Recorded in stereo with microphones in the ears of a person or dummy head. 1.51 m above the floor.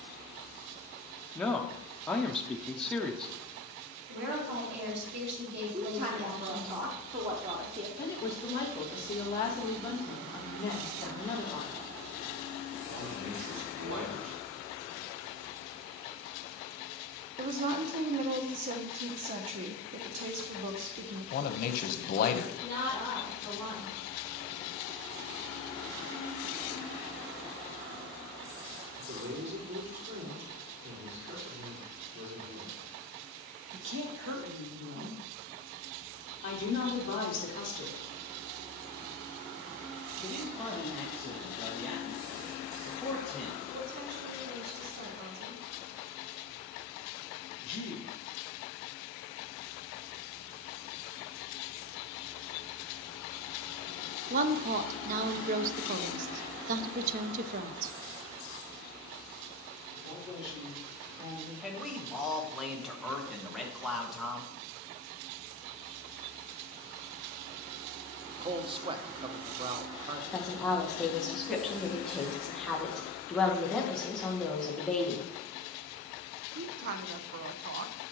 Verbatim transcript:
No, I am speaking seriously. Rarefied air scarcely gave way to the Time is for a oxygen. thought for what brought it. And it was delightful to see Lazuli Bunting on the next down another aisle. What an interesting language. It was not until the middle of the seventeenth century that the taste for books became one of nature's blighter. Not I, for one. It's a lazy little spring, and his custody was in bloom. You can't hurt a weed, Mom. I do not advise the custard. It is quite an accident by the atmosphere. The poor tin. Potentially arranged to stunt Bunting. Gee. One thought now engrossed the columnist, that of return to France. Can we monoplane to Earth in the Red Cloud, Tom? Cold sweat covered the brow of the Cardinal. Professor Alice gave his description of their tastes and habits, dwelling with emphasis on those of the baby. Time enough for our talk.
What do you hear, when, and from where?
1.4 s a man speaking: 5° left (ahead or behind), 0.5 m
4.1 s a woman speaking: 65° right (ahead or behind), 2.5 m
5.7 s a woman speaking: 35° right (ahead or behind), 1.0 m
8.0 s a woman speaking: 25° left (ahead or behind), 2 m
12.9 s a man speaking: 85° right, 3 m
17.4 s a woman speaking: 35° right (ahead or behind), 0.7 m
21.3 s a man speaking: 55° left (ahead or behind), 0.9 m
22.6 s a woman speaking: 5° right (ahead or behind), 3 m
29.0 s a man speaking: 75° right (ahead or behind), 3.5 m
33.7 s a woman speaking: 80° right, 1.4 m
36.4 s a woman speaking: 45° left (ahead or behind), 3 m
40.2 s a man speaking: 10° left (ahead or behind), 1.6 m
43.7 s a woman speaking: 50° right (ahead or behind), 1.1 m
47.6 s a man speaking: 65° left (ahead or behind), 1.8 m
54.3 s a woman speaking: 50° right (ahead or behind), 0.6 m
59.9 s a man speaking: 10° right (ahead or behind), 3 m
61.6 s a man speaking: centre (ahead or behind), 1.2 m
68.3 s a man speaking: 30° right (ahead or behind), 0.7 m
70.3 s a woman speaking: 5° left (ahead or behind), 1.8 m
76.5 s a woman speaking: 55° right (ahead or behind), 0.7 m